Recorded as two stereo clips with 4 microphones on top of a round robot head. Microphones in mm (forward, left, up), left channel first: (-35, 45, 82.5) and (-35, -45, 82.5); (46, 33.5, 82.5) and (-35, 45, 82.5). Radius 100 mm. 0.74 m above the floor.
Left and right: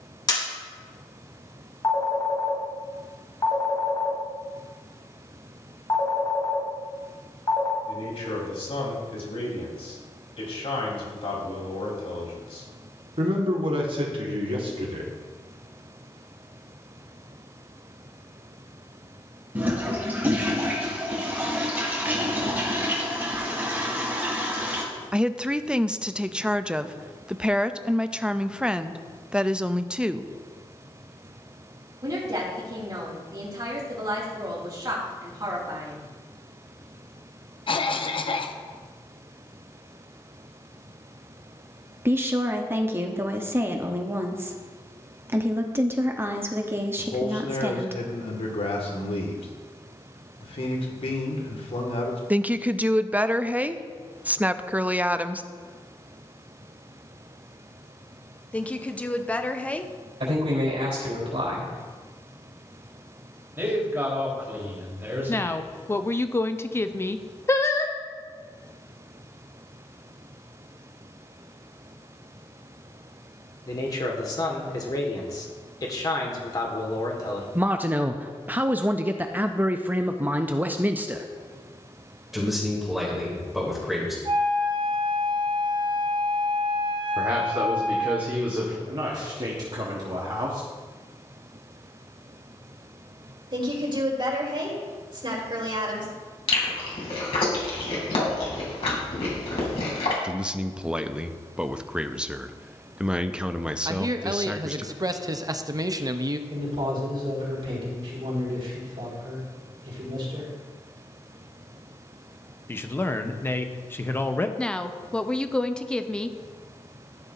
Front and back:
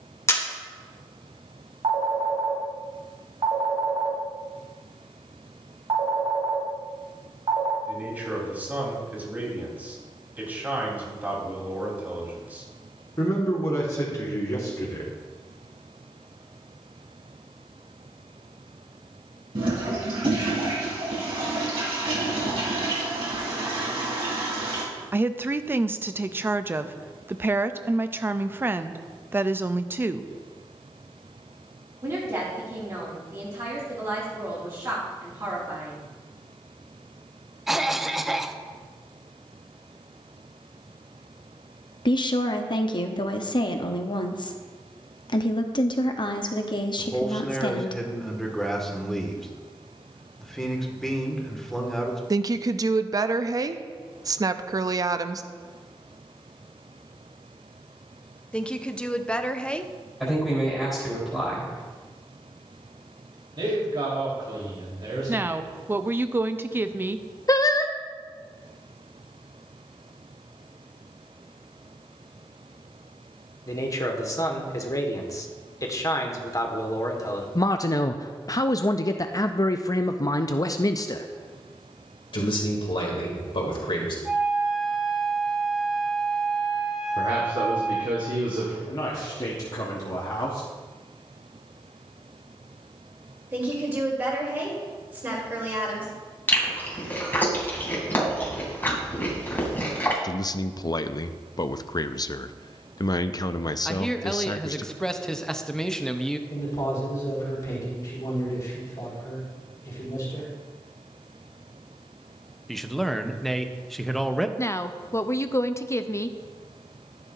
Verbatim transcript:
The nature of the sun is radiance. It shines without will or intelligence. Remember what I said to you yesterday. I had three things to take charge of: the parrot and my charming friend. That is only two. When your death became known, the entire civilized world was shocked and horrified. Be sure I thank you, though I say it only once. And he looked into her eyes with a gaze she could not stand. Was hidden under grass and leaves. The phoenix beamed and flung out its... Think you could do it better, hey? Snapped Curly Adams. Think you could do it better, hey? I think we may ask you to reply. It got all clean, and there's... Now, what were you going to give me? The nature of the sun is radiance. It shines without will or intelligence. Martineau, how is one to get the Avebury frame of mind to Westminster? To listening politely, but with great respect. Perhaps that was because he was of a nice state to come into a house. Think you could do it better, hey? Snapped Curly Adams. To listening politely, but with great reserve. In my encounter myself, I hear Eliot has expressed his estimation of you. In the pauses of her painting, she wondered if she thought of her, if he missed her. She should learn, nay, she had already... Now, what were you going to give me?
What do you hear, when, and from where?
0.3 s a camera shutter: 45° left, 3 m
1.8 s a phone ringing: 145° left, 2.5 m
7.9 s a man speaking: 100° left, 4.5 m
13.2 s a man speaking: 60° right, 2 m
19.6 s a toilet flushing: 160° right, 3.5 m
25.1 s a woman speaking: 160° right, 0.6 m
32.0 s a woman speaking: 135° right, 3 m
37.7 s a cough: 85° left, 1.2 m
42.0 s a woman speaking: 25° right, 1.2 m
47.0 s a man speaking: 75° left, 2 m
52.3 s a woman speaking: 160° right, 0.7 m
58.5 s a woman speaking: 45° left, 1.0 m
60.2 s a man speaking: 100° right, 4 m
63.6 s a man speaking: 155° right, 4 m
65.3 s a woman speaking: 130° left, 0.8 m
67.5 s singing: 30° left, 0.9 m
73.7 s a man speaking: 40° left, 1.9 m
77.5 s a man speaking: 25° right, 0.6 m
82.3 s a man speaking: straight ahead, 3 m
84.2 s a flute: 105° right, 1.4 m
87.2 s a man speaking: 160° right, 1.9 m
88.8 s a man speaking: 50° right, 1.5 m
93.5 s a woman speaking: 125° right, 3.5 m
96.5 s chewing: 55° left, 3.5 m
100.2 s a man speaking: 15° right, 0.6 m
103.8 s a man speaking: 90° right, 0.9 m
106.5 s a man speaking: 60° right, 5 m
112.7 s a man speaking: 75° left, 1.0 m
114.6 s a woman speaking: 15° left, 0.8 m